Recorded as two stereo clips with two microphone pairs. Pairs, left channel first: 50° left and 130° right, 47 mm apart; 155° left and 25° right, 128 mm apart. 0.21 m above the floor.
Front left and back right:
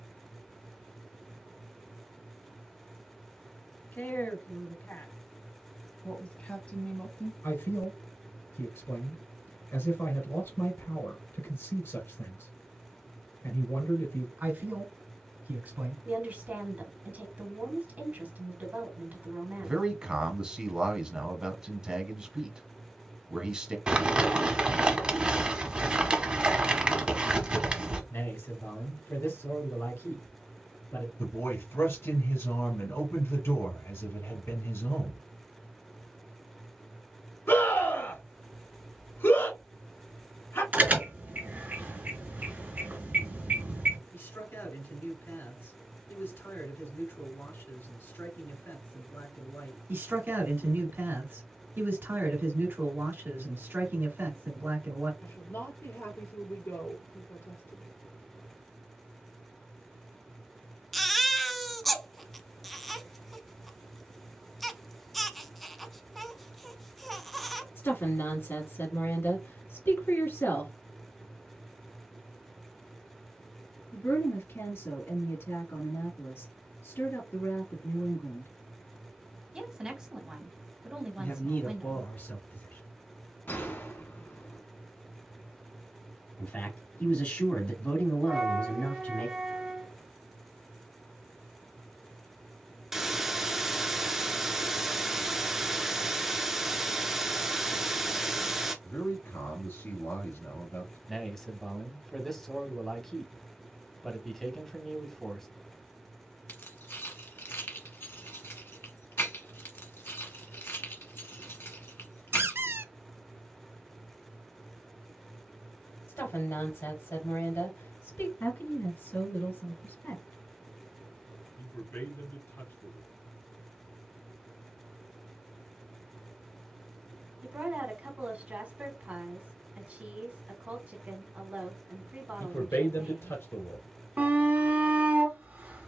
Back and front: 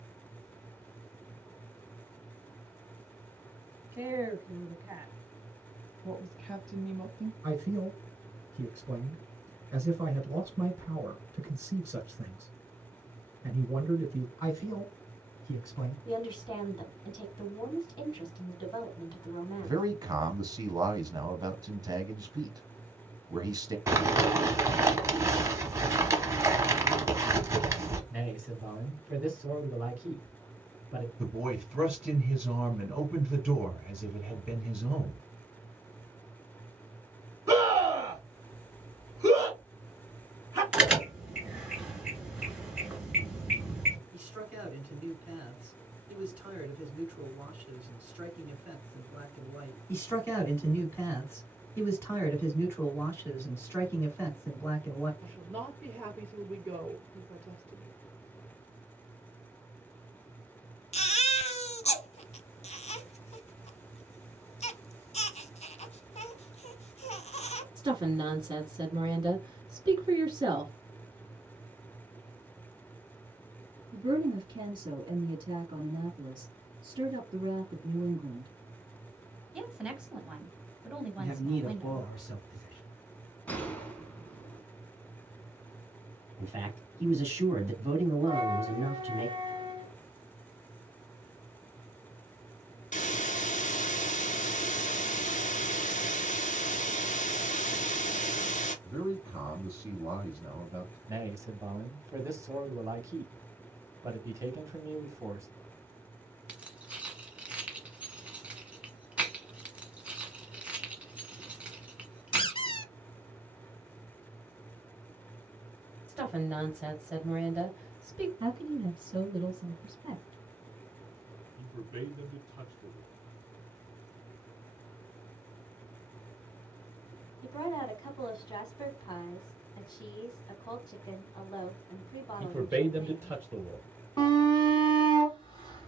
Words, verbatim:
There came the cat. What was Captain Nemo thinking? I feel, he explained, as if I had lost my power to conceive such things. And he wondered if you... I feel, he explained. We understand them and take the warmest interest in the development of the romance. Very calm, the sea lies now about Tintaggon's feet, where he stands. Nay, said Balin, for this sword will I keep. But it... The boy thrust in his arm and opened the door as if it had been his own. Into new paths. He was tired of his neutral washes and striking effects in black and white. He struck out into new paths. He was tired of his neutral washes and striking effects in black and white. I shall not be happy till we go, he protested. Stuff and nonsense, said Miranda. Speak for yourself. The burning of Canso and the attack on Annapolis stirred up the wrath of New England. Yes, an excellent one, but only one small window. We have need of all our self-possession. In fact, he was assured that voting alone was enough to make... Very calm, the sea lies now about... Nay, said Balin, for this sword will I keep, but it be taken from me with force. Stuff and nonsense, said Miranda. Speak, how can you have so little self-respect? He forbade them to touch the wood. He brought out a couple of Strasbourg pies, a cheese, a cold chicken, a loaf, and three bottles of champagne. He forbade them to touch the wool.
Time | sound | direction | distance
3.9 | a woman speaking | 35° left | 1.3 m
6.0 | a woman speaking | 70° left | 1.0 m
7.4 | a man speaking | 35° left | 3 m
14.4 | a man speaking | 150° right | 2.5 m
16.1 | a woman speaking | 165° right | 2.5 m
19.6 | a man speaking | 70° right | 1.2 m
23.9 | crumpling | 80° right | 1.0 m
28.1 | a man speaking | 50° left | 3 m
31.2 | a man speaking | 55° left | 3 m
37.5 | a scream | 30° left | 3 m
40.7 | an alarm | 110° right | 2.5 m
44.1 | a man speaking | 50° left | 3 m
49.9 | a man speaking | 140° right | 2 m
55.2 | a woman speaking | 40° left | 2.5 m
60.9 | a baby crying | 140° left | 0.6 m
67.8 | a woman speaking | 20° left | 2.5 m
73.9 | a woman speaking | 20° left | 2.5 m
79.5 | a woman speaking | 100° right | 1.4 m
81.2 | a man speaking | 60° left | 1.7 m
83.5 | a gunshot | 75° left | 0.9 m
86.4 | a man speaking | 30° left | 1.7 m
88.3 | a flute | 65° right | 0.7 m
92.9 | a hiss | 150° left | 0.7 m
98.8 | a man speaking | 35° left | 1.6 m
101.1 | a man speaking | 35° right | 1.1 m
106.5 | keys jangling | 50° left | 1.3 m
112.3 | a squeak | 160° right | 0.5 m
116.1 | a woman speaking | 50° left | 3 m
118.4 | a woman speaking | 20° left | 2.5 m
121.6 | a man speaking | 25° left | 3 m
127.4 | a woman speaking | 170° right | 1.5 m
132.4 | a man speaking | 40° left | 3 m
134.2 | a shout | 165° right | 1.5 m